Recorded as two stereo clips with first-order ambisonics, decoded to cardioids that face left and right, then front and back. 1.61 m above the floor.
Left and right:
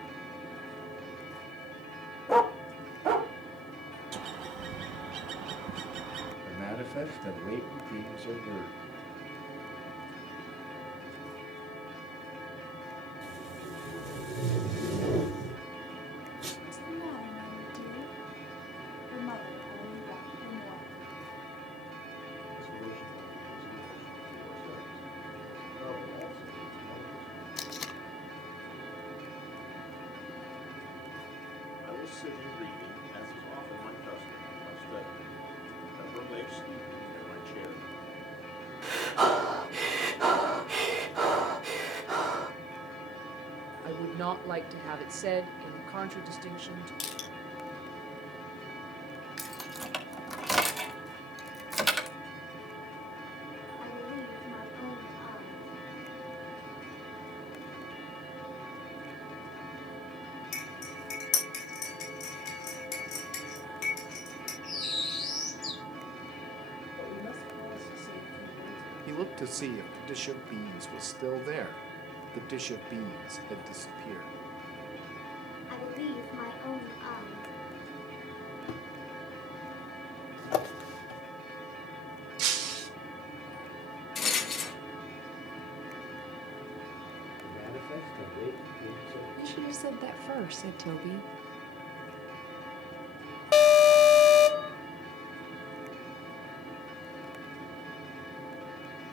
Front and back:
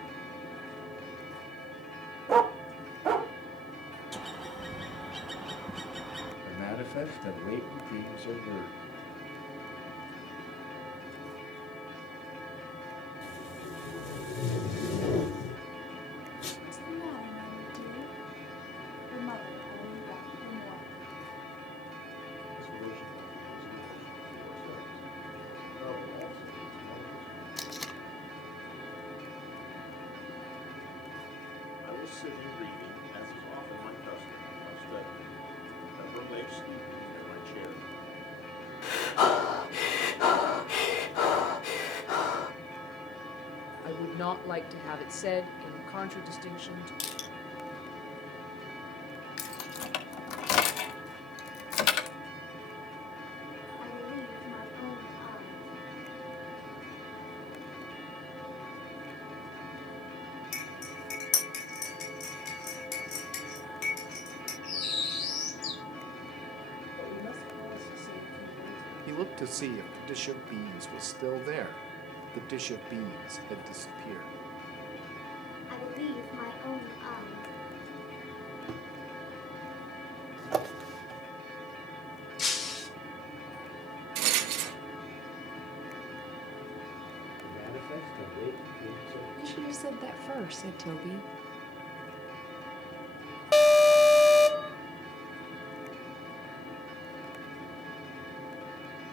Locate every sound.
2.3 s a dog barking: 165° left, 1.0 m; by 3.3 s 125° right, 2.0 m
4.1 s a bird: 95° right, 0.8 m
6.5 s a man speaking: 15° right, 2 m
13.2 s tape being pulled: 25° right, 5 m
16.6 s a woman speaking: 40° left, 3 m
22.6 s a man speaking: 35° left, 8 m
27.6 s tape being pulled: 75° left, 1.0 m
31.8 s a man speaking: 20° left, 4 m
38.8 s breathing: 20° right, 2 m
43.8 s a woman speaking: 45° right, 1.2 m
47.0 s crushing: 30° left, 2.5 m
49.4 s keys jangling: 5° right, 1.3 m
53.8 s a woman speaking: 20° left, 6 m
60.5 s cutlery clinking: 40° left, 6.5 m
64.6 s a bird: 20° left, 9 m
67.0 s a woman speaking: 35° left, 7 m
69.1 s a man speaking: 145° right, 1.4 m
75.7 s a woman speaking: 55° left, 5.5 m
78.7 s a thud: 110° left, 2.0 m
82.4 s breaking glass: 65° right, 2.5 m
84.2 s a rattle: 155° left, 2 m
87.4 s a man speaking: 35° left, 5.5 m
89.4 s a woman speaking: 100° right, 1.4 m
93.5 s an alarm: 70° left, 0.6 m